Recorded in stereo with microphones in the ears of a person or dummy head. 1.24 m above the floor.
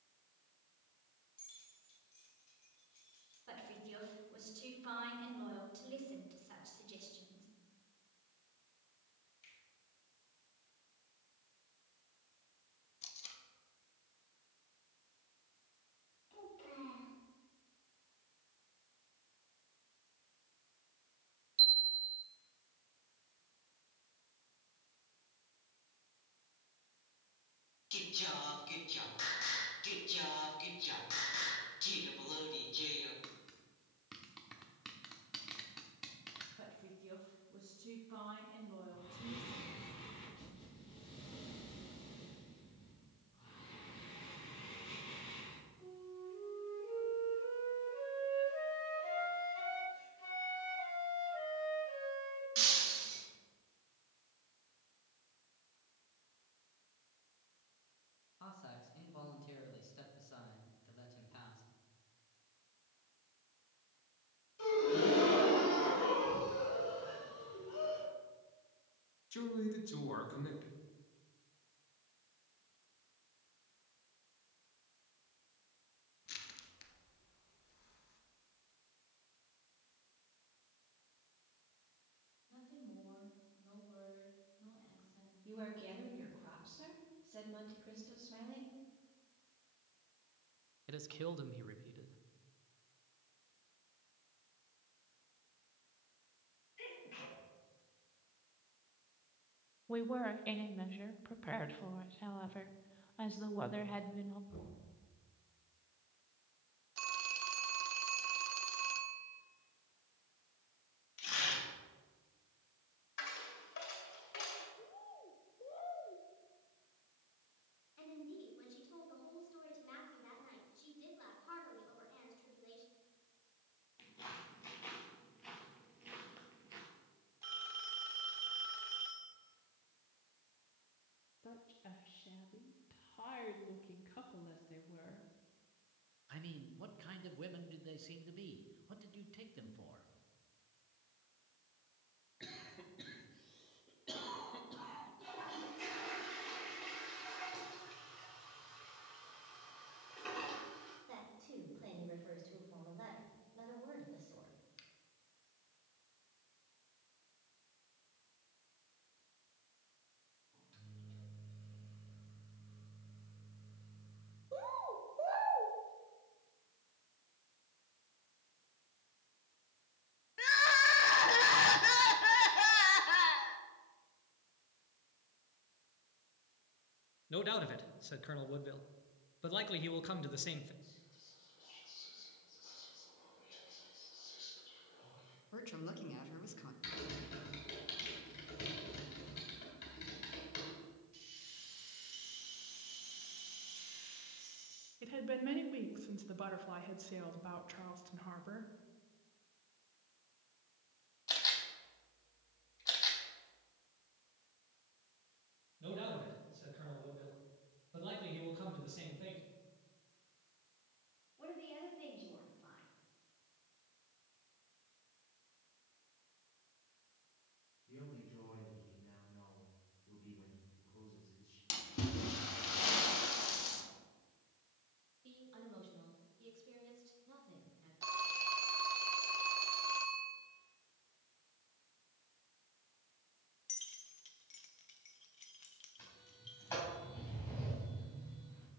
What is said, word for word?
But Fritjof was too fine and loyal to listen to such suggestions. But Fritjof was too fine and loyal to listen. Cossacks involuntarily stepped aside to let him pass. Surely the two are connected. Nothing more, no word, no answer. You are gathering your crops, sir? Said Monte Cristo, smiling. It has killed him, he repeated. We were, in a measure, prepared for it, however, as the weather had been up. And indeed, when she told the whole story to Matthew that night, she did laugh heartily over Anne's tribulation. Such a shabby, tired-looking couple as they were. I mean, what kind of women did they seem to be? What did you take them for? That, too, plainly refers to a formal letter, not a word of the sort. No doubt of it, said Colonel Woodville. But likely he will come to the same thing. Bertram, looking at her, was con- It had been many weeks since the Butterfly had sailed about Charleston Harbor. No doubt of it, said Colonel Woodville. But likely he will come to the same fate. What are the other things you want to find? The only joy that he'll now know will be when he closes his... Sh- Being unemotional, he experienced nothing at...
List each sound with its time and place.
1.4 s keys jangling: 25° left (ahead or behind), 4 m; by 3.4 s 45° left (ahead or behind), 6 m
3.5 s a woman speaking: 60° right (ahead or behind), 5 m
9.4 s a finger snap: 75° left (ahead or behind), 5 m
13.0 s tape being pulled: 35° left (ahead or behind), 1.2 m
16.3 s a child speaking: 40° left (ahead or behind), 4.5 m
21.6 s a chime: 60° right (ahead or behind), 1.0 m
27.9 s singing: 85° left, 1.7 m
33.2 s tapping: centre (ahead or behind), 1.2 m
36.6 s a woman speaking: 75° right (ahead or behind), 2 m
38.9 s breathing: 25° left (ahead or behind), 3.5 m
45.8 s a flute: 20° left (ahead or behind), 5 m
52.5 s breaking glass: 75° right (ahead or behind), 4 m
58.4 s a man speaking: 75° left (ahead or behind), 1.7 m
64.6 s a gasp: 80° left, 4 m
69.3 s a man speaking: 60° left (ahead or behind), 1.3 m
76.3 s crushing: 55° left (ahead or behind), 1.3 m
82.5 s a woman speaking: 85° left, 5 m
85.5 s a woman speaking: 30° right (ahead or behind), 3 m
90.9 s a man speaking: 85° right, 0.7 m
96.8 s a sneeze: 55° left (ahead or behind), 3.5 m
99.9 s a woman speaking: 5° left (ahead or behind), 0.6 m
104.5 s knocking: 85° left, 5 m
107.0 s a phone ringing: 75° right (ahead or behind), 0.7 m
111.2 s tearing paper: 65° left (ahead or behind), 1.5 m
113.2 s a dropped coin: 60° left (ahead or behind), 2 m
114.8 s a bird: 30° left (ahead or behind), 0.8 m
118.0 s a woman speaking: 90° left, 3.5 m
124.0 s footsteps: 25° left (ahead or behind), 2 m; by 126.9 s 20° right (ahead or behind), 1.8 m
127.4 s a phone ringing: 15° right (ahead or behind), 1.3 m
131.4 s a woman speaking: 35° left (ahead or behind), 0.6 m
136.3 s a man speaking: 65° right (ahead or behind), 1.0 m
142.4 s a cough: centre (ahead or behind), 2.5 m
145.2 s a toilet flushing: 5° left (ahead or behind), 3 m
151.1 s a woman speaking: 85° right, 3.5 m
154.8 s a finger snap: 50° left (ahead or behind), 1.1 m
160.5 s a microwave: 25° right (ahead or behind), 2.5 m
164.5 s a bird: 25° right (ahead or behind), 1.6 m
170.4 s crying: 55° left (ahead or behind), 0.6 m
177.3 s a man speaking: 50° left (ahead or behind), 0.6 m
180.8 s whispering: 45° left (ahead or behind), 4.5 m
185.5 s a woman speaking: 80° left, 1.0 m
186.8 s typing on a keyboard: 45° left (ahead or behind), 1.9 m
191.1 s keys jangling: 30° right (ahead or behind), 4.5 m
195.0 s a woman speaking: 65° right (ahead or behind), 1.1 m
201.3 s a camera shutter: 20° left (ahead or behind), 1.4 m
205.8 s a man speaking: 75° right (ahead or behind), 4.5 m
211.4 s a woman speaking: 10° left (ahead or behind), 3 m
217.9 s a man speaking: 80° left, 5 m
221.7 s a splash: 70° left (ahead or behind), 1.9 m
225.2 s a woman speaking: 75° right (ahead or behind), 3.5 m
228.0 s a phone ringing: 15° right (ahead or behind), 0.6 m
233.7 s keys jangling: 30° left (ahead or behind), 0.6 m
236.0 s a sliding door: 15° left (ahead or behind), 3 m